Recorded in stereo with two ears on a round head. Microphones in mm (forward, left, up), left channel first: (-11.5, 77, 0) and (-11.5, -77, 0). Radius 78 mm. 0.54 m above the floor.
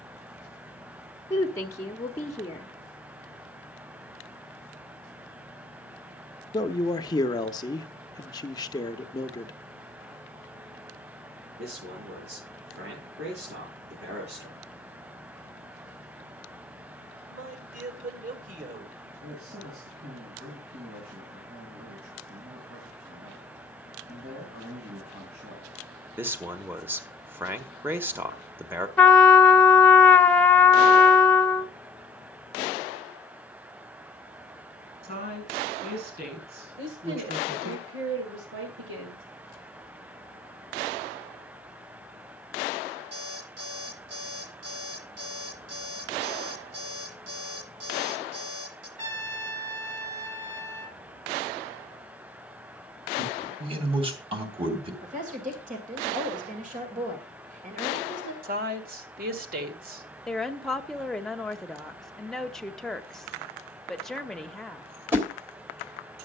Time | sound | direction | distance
1.3 | a woman speaking | 15° left (ahead or behind) | 1.1 m
6.5 | a man speaking | 25° left (ahead or behind) | 0.7 m
11.6 | a man speaking | 85° right | 7.5 m
17.3 | a man speaking | 50° right (ahead or behind) | 2.5 m
19.2 | a man speaking | 70° right (ahead or behind) | 4 m
26.2 | a man speaking | 15° right (ahead or behind) | 0.9 m
29.0 | a trumpet | 10° left (ahead or behind) | 0.7 m
35.0 | a woman speaking | 60° right (ahead or behind) | 6.5 m
36.8 | a woman speaking | 80° right | 10 m
43.1 | an alarm clock | 80° right | 10 m
49.0 | a trumpet | 50° right (ahead or behind) | 4.5 m
53.2 | a man speaking | 35° right (ahead or behind) | 3 m
55.0 | a woman speaking | 55° right (ahead or behind) | 2.5 m
58.4 | a woman speaking | 60° right (ahead or behind) | 1.7 m
60.3 | a woman speaking | centre (ahead or behind) | 0.8 m
65.1 | a whoosh | 15° right (ahead or behind) | 1.3 m